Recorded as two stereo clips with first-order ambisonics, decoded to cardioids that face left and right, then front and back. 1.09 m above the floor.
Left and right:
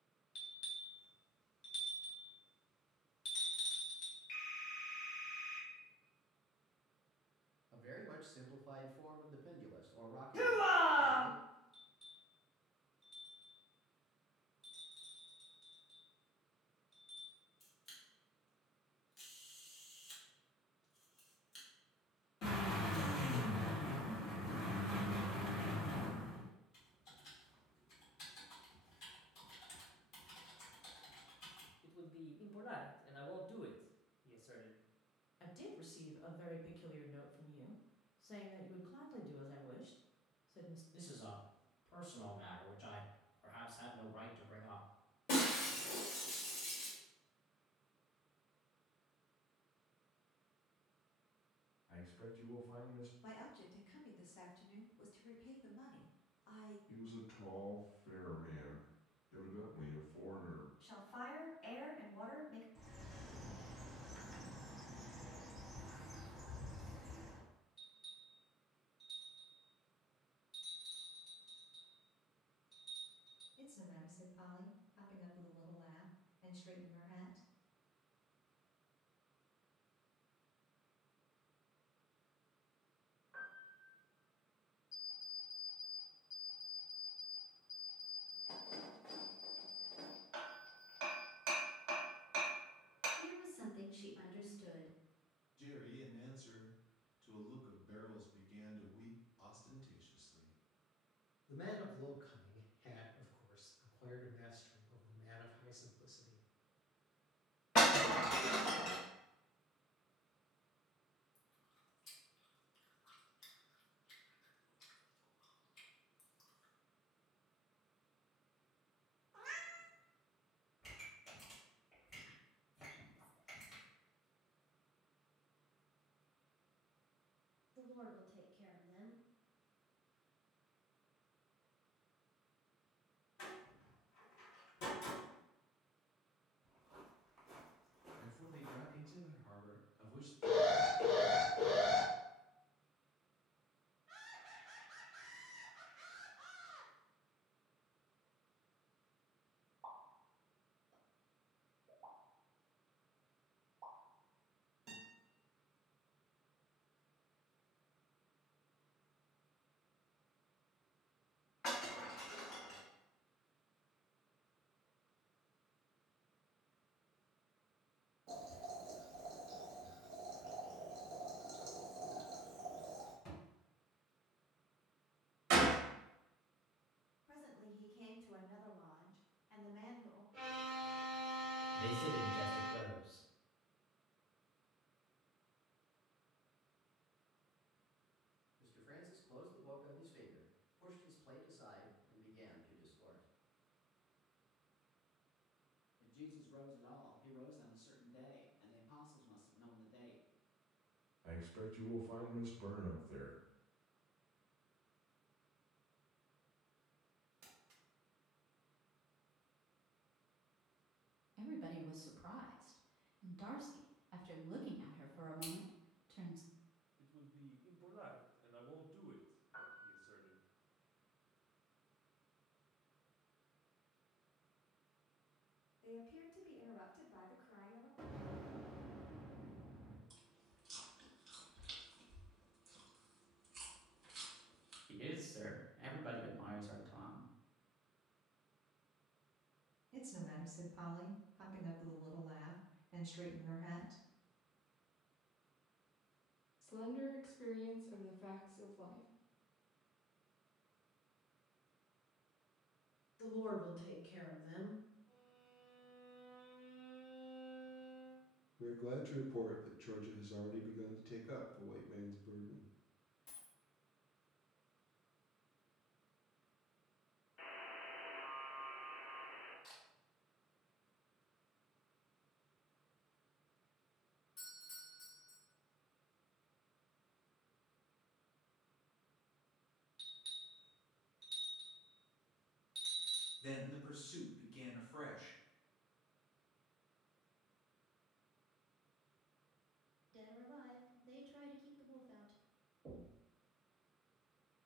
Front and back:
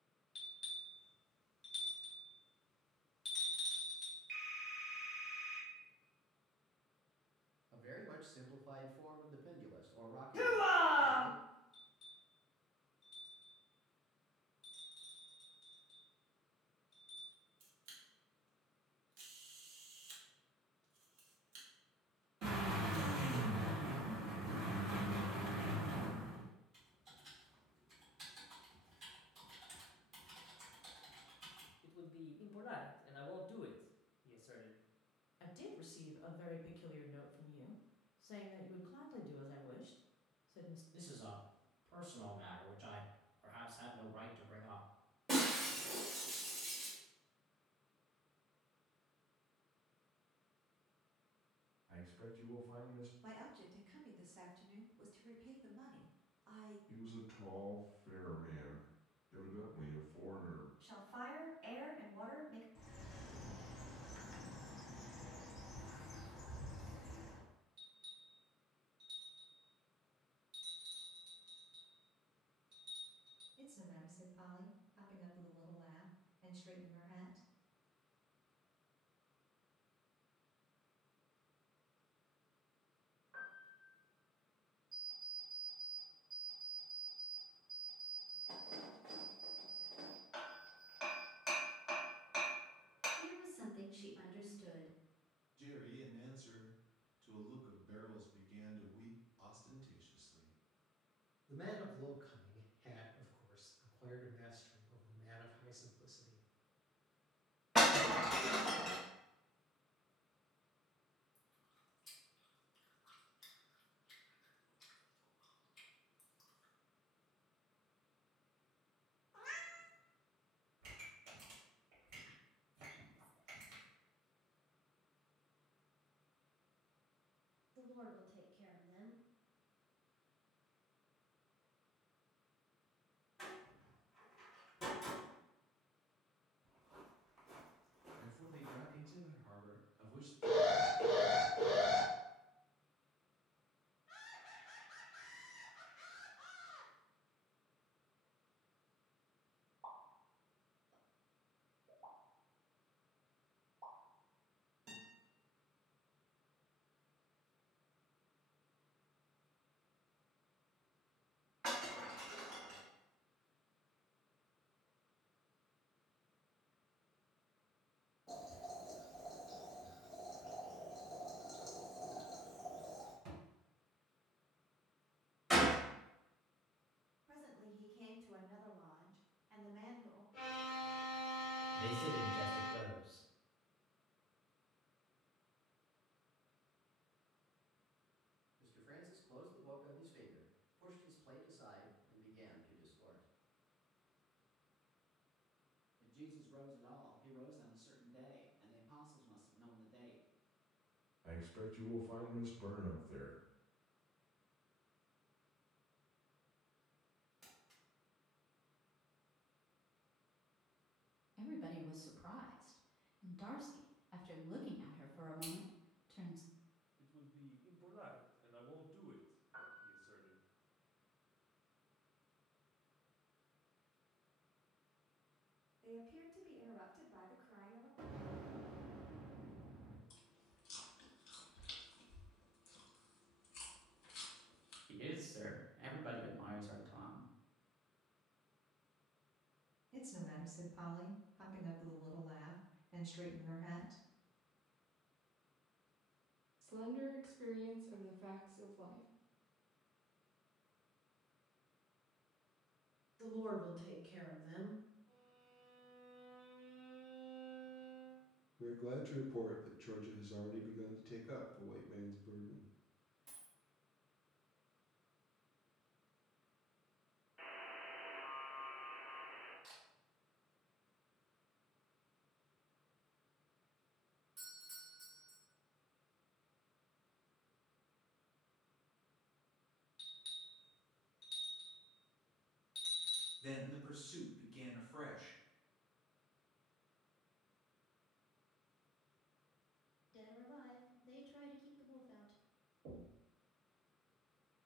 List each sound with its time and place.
0.3 s a bell: 60° left, 0.6 m
4.3 s a phone ringing: 110° left, 1.3 m
7.7 s a man speaking: 140° right, 0.6 m
10.3 s a shout: 25° left, 0.9 m
11.7 s a bell: 15° right, 0.9 m
17.6 s a camera shutter: 165° left, 0.7 m
22.4 s a drill: 140° left, 1.4 m
26.7 s typing on a keyboard: 120° left, 1.2 m
31.8 s a man speaking: 35° left, 0.6 m
35.4 s a woman speaking: 30° left, 0.6 m
40.9 s a man speaking: 135° left, 1.0 m
45.3 s breaking glass: 100° left, 1.2 m
51.9 s a man speaking: 140° left, 1.6 m
53.2 s a woman speaking: 120° left, 0.8 m
56.9 s a man speaking: 70° left, 1.2 m
60.8 s a woman speaking: 140° left, 1.6 m
62.8 s a bird: 5° right, 0.5 m
67.8 s a bell: straight behind, 0.9 m
73.6 s a woman speaking: 120° left, 1.2 m
83.3 s a piano: 160° right, 0.9 m
84.9 s an alarm clock: 135° left, 0.8 m
90.3 s hammering: 75° right, 0.7 m
93.2 s a woman speaking: 95° left, 1.2 m
95.6 s a man speaking: 140° left, 1.5 m
101.5 s a man speaking: 90° left, 1.1 m
107.8 s breaking glass: 75° left, 1.7 m
111.3 s chewing: 60° left, 0.8 m
119.3 s a cat meowing: 40° right, 0.5 m
120.8 s a pop: 170° left, 1.0 m
127.8 s a woman speaking: 175° right, 0.9 m
133.4 s a door slam: 80° left, 1.3 m
136.7 s footsteps: 125° right, 1.4 m; by 139.2 s 85° left, 1.2 m
138.2 s a man speaking: 175° left, 0.9 m
140.4 s an alarm: 45° left, 0.9 m
144.1 s laughter: 40° right, 0.7 m
149.8 s a pop: 135° right, 0.9 m
154.9 s a guitar: 145° right, 1.0 m
161.6 s breaking glass: 145° left, 1.5 m
168.3 s boiling: 90° right, 0.8 m
173.2 s a thud: 145° left, 1.6 m
175.5 s a door slam: 90° right, 0.7 m
177.3 s a woman speaking: 115° left, 1.4 m
180.3 s a violin: 40° right, 0.9 m
181.7 s a man speaking: 100° left, 0.8 m
188.6 s a man speaking: 135° left, 1.5 m
196.0 s a woman speaking: 105° left, 0.9 m
201.2 s a man speaking: 125° right, 0.9 m
207.4 s crumpling: 100° right, 0.7 m
211.4 s a woman speaking: 80° right, 0.9 m
215.4 s scissors: 105° left, 1.0 m
217.0 s a man speaking: 125° right, 0.5 m
219.5 s a piano: 150° left, 1.4 m
225.8 s a woman speaking: 90° left, 1.0 m
228.0 s an explosion: 160° right, 0.6 m
230.1 s chewing: 25° right, 1.0 m
234.9 s a man speaking: 160° right, 0.8 m
239.9 s a woman speaking: 110° right, 0.8 m
246.6 s a woman speaking: 155° left, 1.0 m
253.2 s a woman speaking: 100° left, 1.2 m
255.1 s a violin: 125° left, 1.1 m
258.6 s a man speaking: 60° left, 0.7 m
263.3 s a dropped coin: 120° left, 0.6 m
267.4 s a buzzer: 80° left, 0.6 m
269.6 s a camera shutter: 145° left, 1.1 m
274.4 s a doorbell: 135° left, 0.9 m
280.0 s a bell: 20° right, 0.6 m
283.4 s a man speaking: 80° left, 1.5 m
290.1 s a woman speaking: 50° right, 0.7 m
292.9 s knocking: 165° right, 0.8 m